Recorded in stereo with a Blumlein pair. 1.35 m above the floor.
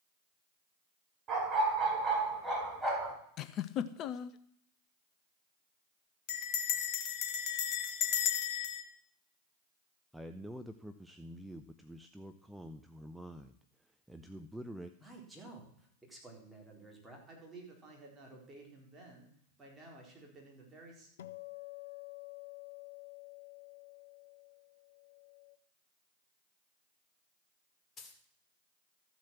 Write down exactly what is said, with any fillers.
I had no other purpose in view but to restore calm to her mind, and to obliterate— "By Jove!" exclaimed Ned under his breath. I believe if I had not obeyed him then, by now I should have been in the very s-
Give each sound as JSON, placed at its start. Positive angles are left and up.
{"t": 1.3, "sound": "a dog barking", "azimuth_deg": -30, "distance_m": 5.0}
{"t": 3.4, "sound": "a giggle", "azimuth_deg": 35, "distance_m": 0.6}
{"t": 6.3, "sound": "a bell", "azimuth_deg": 40, "distance_m": 1.3}
{"t": 10.1, "sound": "a man speaking", "azimuth_deg": -5, "distance_m": 0.6}
{"t": 15.0, "sound": "a man speaking", "azimuth_deg": 0, "distance_m": 3.5}
{"t": 17.3, "sound": "a man speaking", "azimuth_deg": -20, "distance_m": 4.5}
{"t": 21.2, "sound": "a guitar", "azimuth_deg": 60, "distance_m": 0.6}
{"t": 28.0, "sound": "a dropped coin", "azimuth_deg": 25, "distance_m": 2.0}